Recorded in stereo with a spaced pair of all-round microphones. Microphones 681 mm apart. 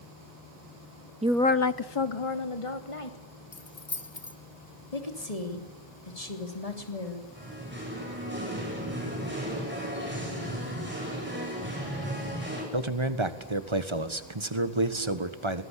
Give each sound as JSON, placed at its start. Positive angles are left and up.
{"t": 1.2, "sound": "a woman speaking", "side_deg": -15, "distance_m": 0.5}
{"t": 3.5, "sound": "keys jangling", "side_deg": 65, "distance_m": 1.9}
{"t": 4.9, "sound": "a woman speaking", "side_deg": 60, "distance_m": 3.0}
{"t": 7.3, "sound": "singing", "side_deg": -15, "distance_m": 9.0}
{"t": 12.7, "sound": "a man speaking", "side_deg": -45, "distance_m": 1.6}